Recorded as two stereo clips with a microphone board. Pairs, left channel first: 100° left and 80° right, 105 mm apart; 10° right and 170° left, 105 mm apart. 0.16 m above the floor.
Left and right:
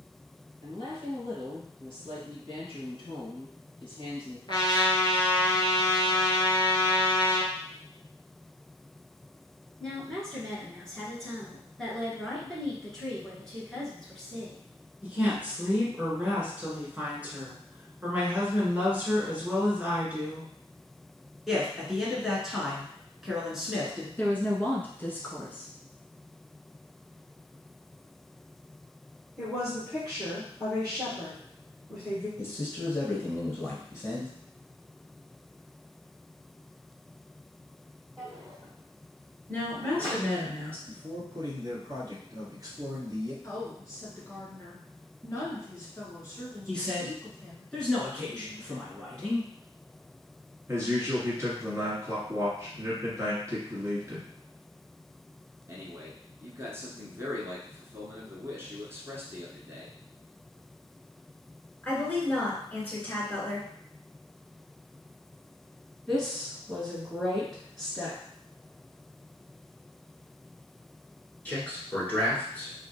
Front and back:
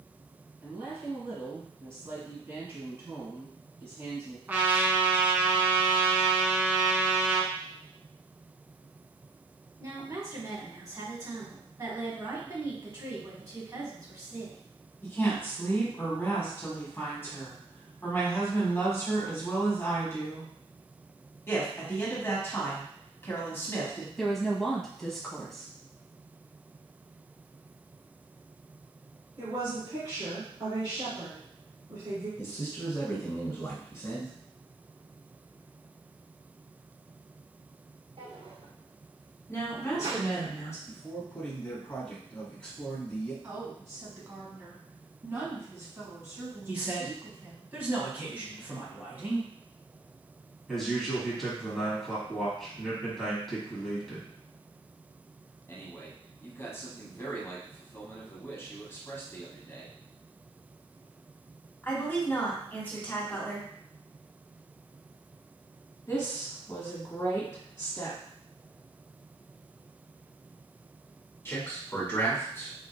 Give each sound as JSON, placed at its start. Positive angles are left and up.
{"t": 0.6, "sound": "a woman speaking", "azimuth_deg": 120, "distance_m": 1.9}
{"t": 4.5, "sound": "a trumpet", "azimuth_deg": 105, "distance_m": 0.7}
{"t": 9.8, "sound": "a woman speaking", "azimuth_deg": 180, "distance_m": 1.6}
{"t": 15.0, "sound": "a woman speaking", "azimuth_deg": -25, "distance_m": 1.6}
{"t": 21.5, "sound": "a man speaking", "azimuth_deg": 0, "distance_m": 1.3}
{"t": 24.2, "sound": "a woman speaking", "azimuth_deg": 70, "distance_m": 1.0}
{"t": 29.4, "sound": "a woman speaking", "azimuth_deg": -175, "distance_m": 1.6}
{"t": 32.4, "sound": "a man speaking", "azimuth_deg": 45, "distance_m": 1.7}
{"t": 38.2, "sound": "a drawer", "azimuth_deg": 180, "distance_m": 1.7}
{"t": 39.5, "sound": "a woman speaking", "azimuth_deg": 35, "distance_m": 1.6}
{"t": 40.9, "sound": "a man speaking", "azimuth_deg": -85, "distance_m": 1.3}
{"t": 43.4, "sound": "a woman speaking", "azimuth_deg": 125, "distance_m": 1.4}
{"t": 46.7, "sound": "a man speaking", "azimuth_deg": 160, "distance_m": 1.4}
{"t": 50.7, "sound": "a man speaking", "azimuth_deg": -95, "distance_m": 1.8}
{"t": 55.7, "sound": "a man speaking", "azimuth_deg": -45, "distance_m": 1.1}
{"t": 61.8, "sound": "a woman speaking", "azimuth_deg": 45, "distance_m": 1.9}
{"t": 66.1, "sound": "a woman speaking", "azimuth_deg": 20, "distance_m": 1.8}
{"t": 71.5, "sound": "a man speaking", "azimuth_deg": 35, "distance_m": 1.5}